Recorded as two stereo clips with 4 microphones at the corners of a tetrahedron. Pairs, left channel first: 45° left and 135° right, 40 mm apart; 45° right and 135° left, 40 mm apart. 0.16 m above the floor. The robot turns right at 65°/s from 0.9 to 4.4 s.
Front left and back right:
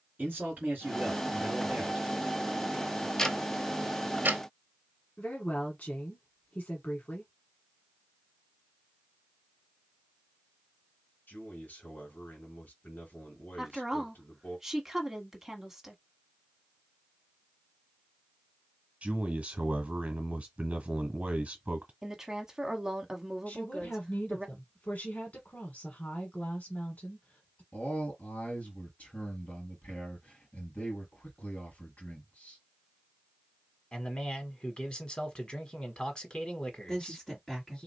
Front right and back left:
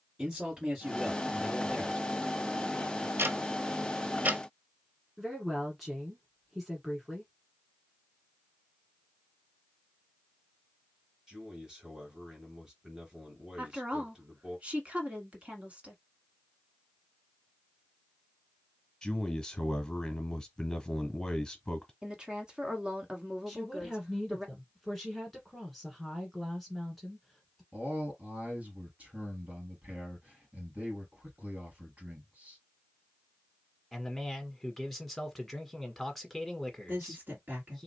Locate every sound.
0.2 s a man speaking: 155° right, 2.5 m; by 2.1 s 80° right, 2.5 m
3.2 s ticking: 115° left, 0.6 m; by 4.4 s 165° right, 0.6 m
5.2 s a woman speaking: 50° left, 1.3 m
11.3 s a man speaking: 60° left, 2 m
13.6 s a woman speaking: 155° left, 1.2 m
19.0 s a man speaking: 105° right, 1.4 m
22.0 s a woman speaking: 175° left, 1.1 m
23.5 s a woman speaking: 45° left, 1.5 m
27.7 s a man speaking: 85° left, 2.5 m
33.9 s a man speaking: 35° left, 1.2 m
36.9 s a woman speaking: 120° left, 1.8 m